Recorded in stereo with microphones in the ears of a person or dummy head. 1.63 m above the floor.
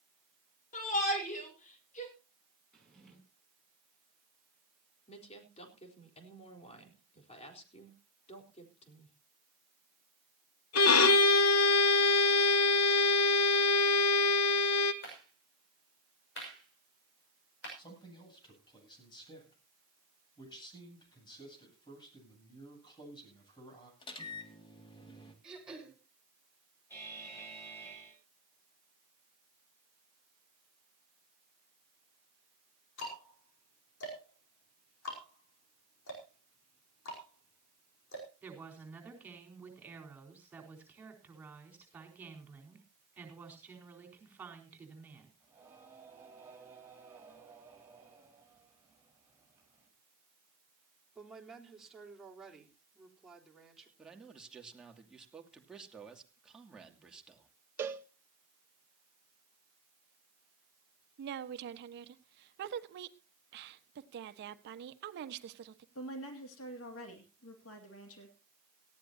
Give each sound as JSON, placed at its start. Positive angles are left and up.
{"t": 0.7, "sound": "a shout", "side_deg": 45, "distance_m": 5.0}
{"t": 2.7, "sound": "a drawer", "side_deg": 5, "distance_m": 7.0}
{"t": 5.1, "sound": "a woman speaking", "side_deg": 35, "distance_m": 4.0}
{"t": 10.8, "sound": "a violin", "side_deg": 75, "distance_m": 1.0}
{"t": 15.0, "sound": "a clap", "side_deg": 60, "distance_m": 6.0}
{"t": 17.8, "sound": "a man speaking", "side_deg": 25, "distance_m": 9.5}
{"t": 24.0, "sound": "a microwave", "side_deg": 30, "distance_m": 2.5}
{"t": 25.4, "sound": "throat clearing", "side_deg": -5, "distance_m": 9.0}
{"t": 26.9, "sound": "a buzzer", "side_deg": 15, "distance_m": 8.5}
{"t": 33.0, "sound": "ticking", "side_deg": 65, "distance_m": 5.0}
{"t": 38.4, "sound": "a woman speaking", "side_deg": -10, "distance_m": 4.5}
{"t": 45.4, "sound": "singing", "side_deg": -15, "distance_m": 7.5}
{"t": 51.1, "sound": "a woman speaking", "side_deg": 0, "distance_m": 3.5}
{"t": 54.0, "sound": "a man speaking", "side_deg": -5, "distance_m": 2.5}
{"t": 57.8, "sound": "a cowbell", "side_deg": -15, "distance_m": 0.6}
{"t": 61.2, "sound": "a woman speaking", "side_deg": -60, "distance_m": 1.4}
{"t": 66.0, "sound": "a woman speaking", "side_deg": 80, "distance_m": 2.5}